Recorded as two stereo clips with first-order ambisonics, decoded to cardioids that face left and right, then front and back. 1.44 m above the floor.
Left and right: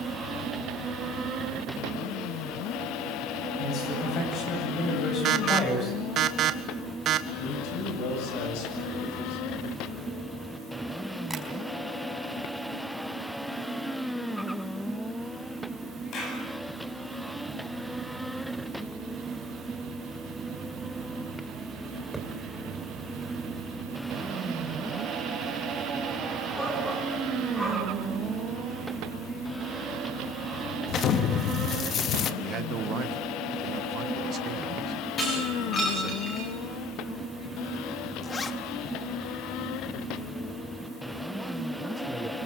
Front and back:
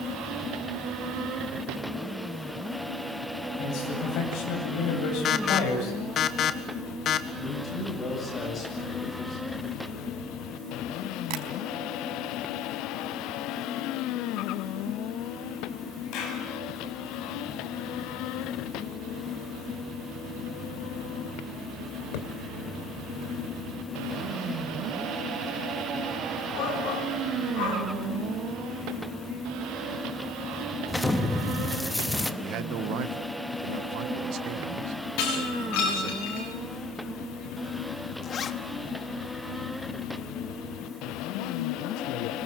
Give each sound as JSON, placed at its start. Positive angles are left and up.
{"t": 3.6, "sound": "a man speaking", "azimuth_deg": 45, "distance_m": 9.0}
{"t": 5.2, "sound": "an alarm", "azimuth_deg": -45, "distance_m": 1.1}
{"t": 7.4, "sound": "a man speaking", "azimuth_deg": 70, "distance_m": 8.0}
{"t": 11.3, "sound": "tapping", "azimuth_deg": -170, "distance_m": 4.0}
{"t": 16.1, "sound": "a clap", "azimuth_deg": 35, "distance_m": 7.5}
{"t": 22.1, "sound": "a thud", "azimuth_deg": -5, "distance_m": 3.0}
{"t": 26.5, "sound": "a shout", "azimuth_deg": 5, "distance_m": 4.0}
{"t": 30.9, "sound": "an explosion", "azimuth_deg": 75, "distance_m": 0.9}
{"t": 32.4, "sound": "a man speaking", "azimuth_deg": -145, "distance_m": 1.4}
{"t": 35.2, "sound": "breaking glass", "azimuth_deg": 20, "distance_m": 9.0}
{"t": 38.2, "sound": "a zipper", "azimuth_deg": 35, "distance_m": 0.9}
{"t": 41.3, "sound": "a man speaking", "azimuth_deg": -10, "distance_m": 0.9}